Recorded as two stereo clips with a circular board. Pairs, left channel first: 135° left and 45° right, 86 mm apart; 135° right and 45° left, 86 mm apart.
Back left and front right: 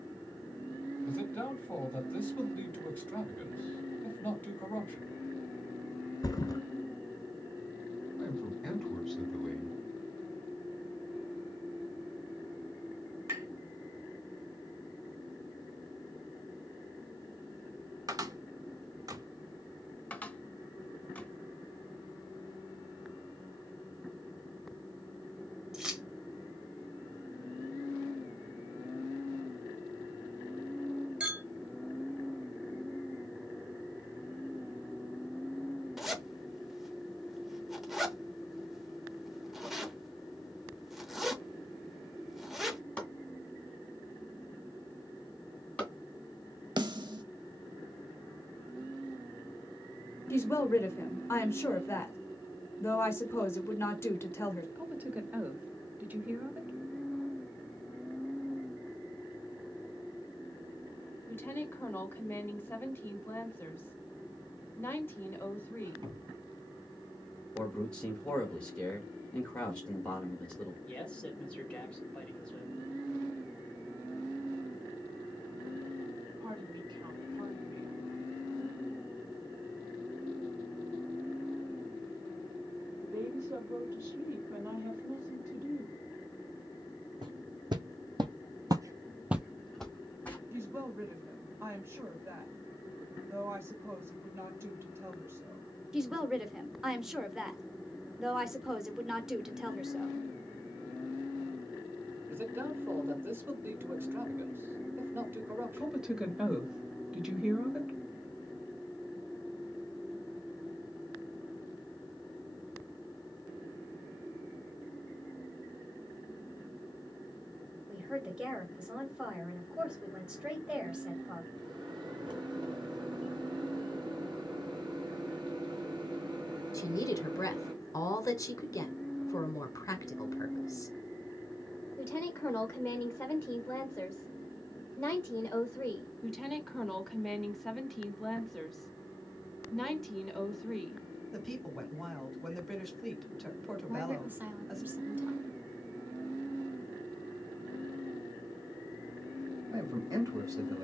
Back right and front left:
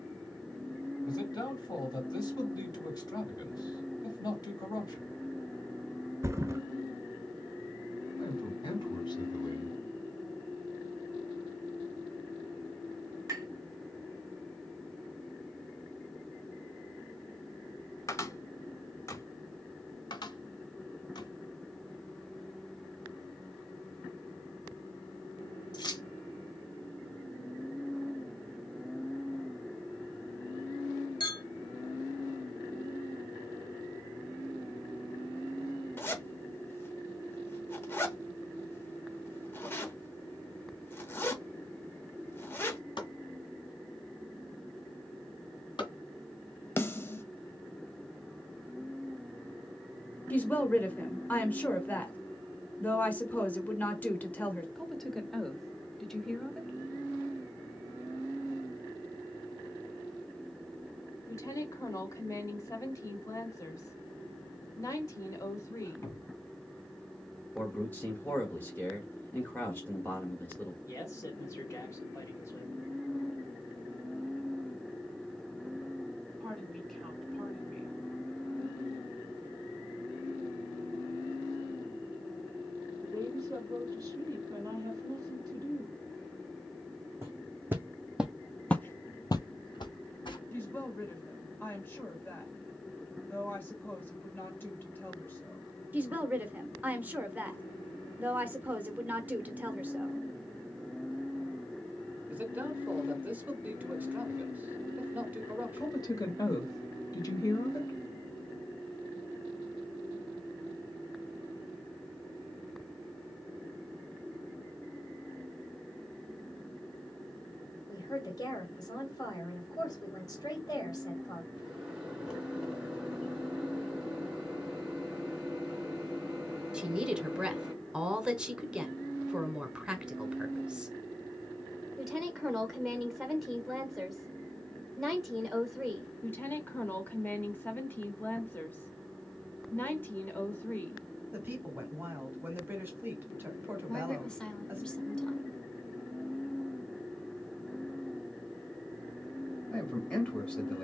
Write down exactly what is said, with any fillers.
Is it doubtful that this would lead to extravagance, if not to corruption? I'm from Antwerp, said the lady. He's well rid of him, I am sure of that. Though I suppose it would not do to tell her. Papa took an oath. Did you hear of it? Lieutenant Colonel commanding seventeenth Lancers. nineteen oh three. Poor brute seemed horribly scared and crouched in the bottom of its little... Yes, said Mister Jackson, biting his lip. Pardon me, Count, pardon me. The ladies have gone to sleep, and I have nothing to do. He's well rid of him, I am sure of that. Though I suppose it would not do to tell her so. He's well rid of him, I am sure of that. Though I suppose it would not do to tell her so. Is it doubtful that this would lead to extravagance, if not to corruption? Papa took an oath. Did you hear of it? We heard the garret was on fire, and of course we went straight there, said Pug. She needed her breath, all that she could get, for a more practical purpose. Lieutenant Colonel commanding seventeenth Lancers. nineteen oh three. Lieutenant Colonel commanding seventeenth Lancers. nineteen oh three. The people went wild when the British fleet took Portobello. Margaret was silent for some time. I am from Antwerp, said the lady.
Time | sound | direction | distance
1.1 | a man speaking | 160° right | 2 m
6.2 | a thud | 100° left | 0.5 m
8.2 | a man speaking | 140° right | 2.5 m
13.3 | tapping | 5° left | 2.5 m
18.1 | a cupboard door | 85° right | 0.6 m
20.1 | a cupboard door | 155° right | 0.5 m
25.7 | keys jangling | 125° right | 1.0 m
31.2 | a clink | 120° right | 1.1 m
36.0 | a zipper | 125° right | 0.8 m
43.0 | chopping | 150° right | 1.9 m
46.8 | a snare drum | 70° right | 0.5 m
50.3 | a woman speaking | 170° left | 1.0 m
54.8 | a woman speaking | 55° right | 0.8 m
61.3 | a woman speaking | 170° right | 1.2 m
65.8 | a squeak | 75° right | 1.8 m
67.5 | a man speaking | 165° right | 1.3 m
70.9 | a man speaking | 155° right | 1.6 m
76.4 | a woman speaking | 50° right | 2.5 m
83.0 | a woman speaking | 5° left | 2 m
87.2 | footsteps | 15° right | 1.2 m
90.5 | a woman speaking | 85° right | 1.7 m
95.9 | a woman speaking | 25° left | 0.8 m
102.3 | a man speaking | 5° right | 0.9 m
105.8 | a woman speaking | 125° right | 1.4 m
117.9 | a woman speaking | 120° right | 2.0 m
121.5 | a microwave | 35° right | 1.9 m
126.7 | a woman speaking | 120° left | 1.1 m
132.0 | a woman speaking | 125° left | 0.8 m
136.2 | a woman speaking | 140° right | 0.9 m
141.3 | a woman speaking | 45° left | 1.2 m
143.9 | a woman speaking | 70° right | 0.8 m
149.7 | a man speaking | 60° right | 1.8 m